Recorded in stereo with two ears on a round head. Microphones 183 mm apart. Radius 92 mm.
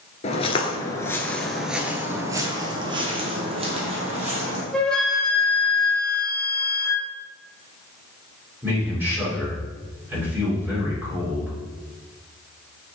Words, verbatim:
made him shudder and feel very cold.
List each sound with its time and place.
0.2 s footsteps: 35° left (ahead or behind), 1.3 m; by 4.6 s 35° right (ahead or behind), 3 m
4.7 s a flute: 5° left (ahead or behind), 1.3 m
8.6 s a man speaking: 10° right (ahead or behind), 3 m